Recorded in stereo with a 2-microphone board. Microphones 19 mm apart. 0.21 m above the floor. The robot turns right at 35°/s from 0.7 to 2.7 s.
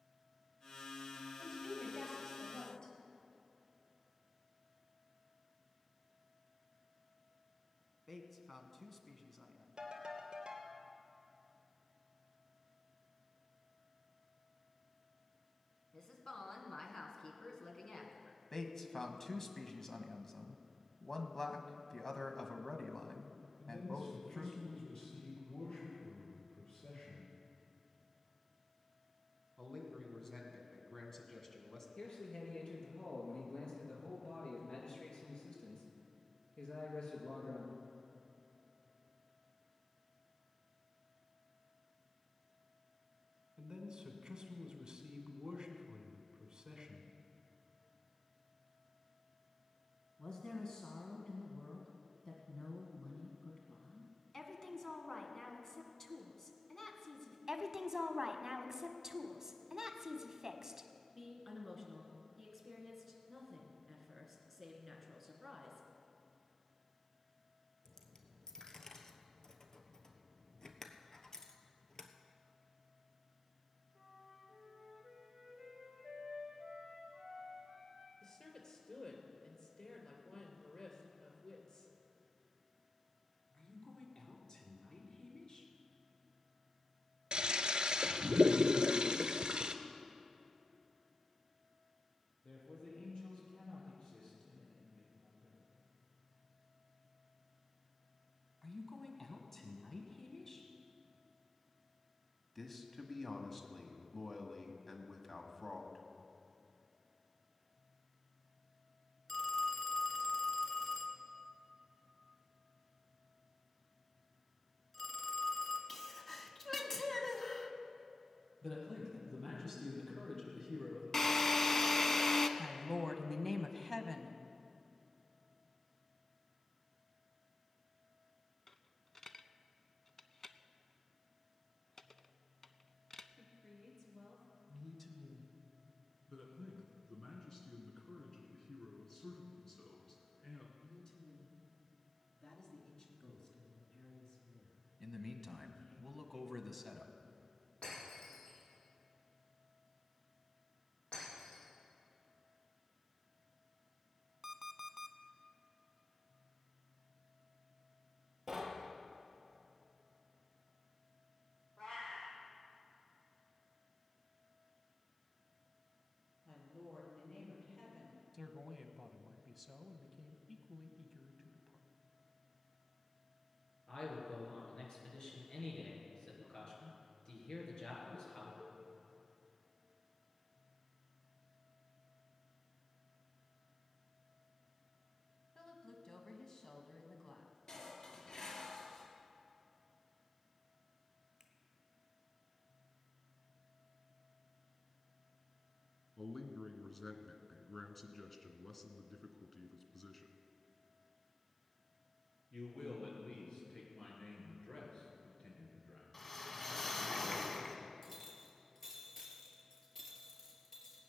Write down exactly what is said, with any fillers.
And do you guess the word? Bates found two species on the island. Missus Bond, my housekeeper, is looking after her. Bates found two species on the Amazon, one black, the other of a ruddy line, and both Christians received worship for procession. A lingering resentment at Graham's suggestion was scarcely had he entered the hall when he glanced at the whole body of magistrates and assistants. His eye rested longer on And then Sir Tristram was received worshipfully in procession. Was there a sorrow in the world that no money could buy? Everything's all right now except tools, and that's easy. Everything's all right now except tools, and that's easy fixed. Being unemotional, he experienced nothing at first, save natural surprise. The servant stood and stared like one bereft of wits. Are you going out tonight, Hamish? Therefore the angels cannot exist in any number. Are you going out tonight, Hamish? This to be honestly, loyally, and without fraud. But at length, the majesty and the courage of the hero... My lord, in the name of heaven! He creates wealth. Me to me. But at length, the majesty and the courage of the hero asserted themselves, and... Me to me. That is the ancient ghost of the imperious mirror. In the meantime, we'll look over the setup. Lord, in the name of heaven. Sir Gawain thought it might be so, and became equally eager to depart. I will go on an expedition any day, said Lukashka. Do you hear the jackals howl? Philip looked over his shoulder in the glass. A lingering resentment at Graham's suggestion lessened the difficulty of his position. You will at least take my name and address, continued the dragon.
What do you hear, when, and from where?
1.4 s a woman speaking: 5° left, 5 m; by 2.9 s 50° left, 5 m
8.1 s a man speaking: 10° left (ahead or behind), 1.5 m
9.8 s a ringtone: 55° right (ahead or behind), 2.5 m
15.9 s a woman speaking: 40° left (ahead or behind), 2 m
18.5 s a man speaking: 25° left (ahead or behind), 1.2 m
23.6 s a man speaking: 70° left (ahead or behind), 5.5 m
29.6 s a man speaking: 20° left (ahead or behind), 2 m
32.0 s a man speaking: 70° left (ahead or behind), 4 m
43.6 s a man speaking: 45° right (ahead or behind), 2.0 m
50.2 s a woman speaking: 45° left (ahead or behind), 1.6 m
54.3 s a woman speaking: 25° left (ahead or behind), 1.9 m
57.5 s a woman speaking: 25° right (ahead or behind), 1.2 m
61.1 s a woman speaking: 5° left (ahead or behind), 3 m
67.8 s a dropped coin: 35° left (ahead or behind), 1.1 m
74.0 s a flute: 5° left (ahead or behind), 4.5 m
78.2 s a woman speaking: 45° left (ahead or behind), 3.5 m
83.5 s a woman speaking: 50° left (ahead or behind), 3 m
87.3 s a toilet flushing: 60° right (ahead or behind), 0.9 m
92.4 s a man speaking: 60° left (ahead or behind), 5.5 m
98.6 s a woman speaking: 20° left (ahead or behind), 1.2 m
102.5 s a man speaking: 15° left (ahead or behind), 1.6 m
109.3 s a phone ringing: 15° left (ahead or behind), 1.9 m
115.9 s a sneeze: 20° left (ahead or behind), 1.5 m
118.6 s a man speaking: 20° left (ahead or behind), 4.5 m
121.1 s a drill: 25° left (ahead or behind), 0.8 m
122.6 s a woman speaking: 15° left (ahead or behind), 1.0 m
128.7 s a dropped coin: 30° left (ahead or behind), 0.5 m
133.4 s a woman speaking: 25° left (ahead or behind), 3.5 m
134.7 s a man speaking: 15° left (ahead or behind), 1.7 m
136.3 s a man speaking: 25° left (ahead or behind), 2.5 m
140.8 s a man speaking: 50° left (ahead or behind), 3 m
145.0 s a man speaking: 5° left (ahead or behind), 1.2 m
147.8 s breaking glass: 80° left, 6.5 m
154.4 s an alarm clock: 20° right (ahead or behind), 0.7 m
158.5 s knocking: 10° right (ahead or behind), 3 m
161.8 s a cat meowing: 55° left (ahead or behind), 4 m
166.4 s a woman speaking: 55° left (ahead or behind), 4.5 m
168.3 s a man speaking: 5° left (ahead or behind), 1.0 m
173.9 s a man speaking: 55° left (ahead or behind), 4 m
178.6 s a cowbell: 70° left (ahead or behind), 3.5 m
185.6 s a woman speaking: 35° left (ahead or behind), 1.5 m
187.7 s dishes clattering: 50° left (ahead or behind), 2.5 m
191.4 s a finger snap: 35° right (ahead or behind), 1.4 m
196.2 s a man speaking: 10° left (ahead or behind), 1.9 m
202.5 s a man speaking: 55° left (ahead or behind), 3.5 m
206.1 s a whoosh: 25° left (ahead or behind), 1.9 m
208.0 s a clink: 20° left (ahead or behind), 3 m